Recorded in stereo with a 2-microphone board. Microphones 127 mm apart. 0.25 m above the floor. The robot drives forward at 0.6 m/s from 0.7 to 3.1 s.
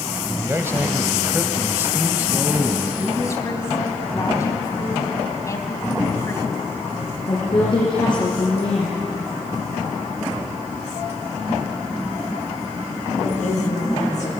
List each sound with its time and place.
0.4 s a man speaking: 20° right (ahead or behind), 1.2 m; by 2.9 s 10° right (ahead or behind), 1.8 m
3.0 s a woman speaking: 25° left (ahead or behind), 2.5 m
7.3 s a woman speaking: 40° left (ahead or behind), 4.5 m
13.1 s a woman speaking: 65° left (ahead or behind), 8 m